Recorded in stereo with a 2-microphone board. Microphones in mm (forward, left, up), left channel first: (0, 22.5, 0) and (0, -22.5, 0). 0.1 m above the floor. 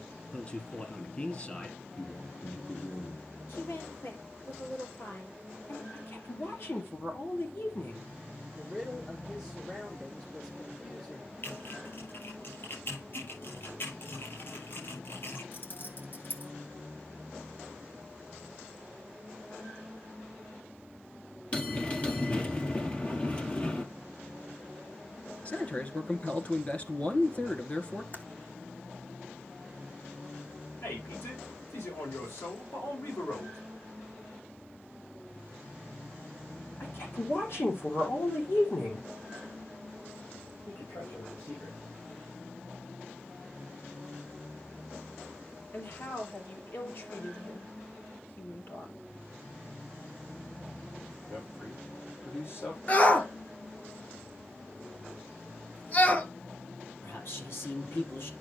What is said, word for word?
Those who fought on the king's side. She ran quick, with a little cry. I kept watching for her all the evening. The riddle of his surroundings was confusing. Senators were compelled to invest one-third of their fortune. Hey, Peter, is it on your soul or on River Road? I kept watching for her all the evening. You can trust her with a secret. And how have you ill-treated him? He went on. You have free to produce self. Ah! Ah! Perhaps she has seen people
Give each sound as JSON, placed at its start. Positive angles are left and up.
{"t": 0.3, "sound": "a man speaking", "side_deg": 25, "distance_m": 2.5}
{"t": 2.0, "sound": "a man speaking", "side_deg": 35, "distance_m": 3.0}
{"t": 3.5, "sound": "a woman speaking", "side_deg": 60, "distance_m": 3.0}
{"t": 5.9, "sound": "a woman speaking", "side_deg": 55, "distance_m": 2.5}
{"t": 8.6, "sound": "a woman speaking", "side_deg": 30, "distance_m": 3.5}
{"t": 11.4, "sound": "typing on a keyboard", "side_deg": 55, "distance_m": 8.5}
{"t": 15.5, "sound": "keys jangling", "side_deg": 45, "distance_m": 1.8}
{"t": 21.5, "sound": "a bell", "side_deg": 30, "distance_m": 1.3}
{"t": 25.4, "sound": "a man speaking", "side_deg": 30, "distance_m": 1.4}
{"t": 28.1, "sound": "typing on a keyboard", "side_deg": 40, "distance_m": 1.1}
{"t": 30.8, "sound": "a man speaking", "side_deg": 75, "distance_m": 8.0}
{"t": 36.8, "sound": "a woman speaking", "side_deg": 55, "distance_m": 4.5}
{"t": 40.7, "sound": "a man speaking", "side_deg": 70, "distance_m": 4.5}
{"t": 45.7, "sound": "a woman speaking", "side_deg": 55, "distance_m": 2.5}
{"t": 51.3, "sound": "a man speaking", "side_deg": 55, "distance_m": 4.5}
{"t": 52.9, "sound": "a shout", "side_deg": 30, "distance_m": 1.4}
{"t": 57.0, "sound": "a man speaking", "side_deg": 60, "distance_m": 3.0}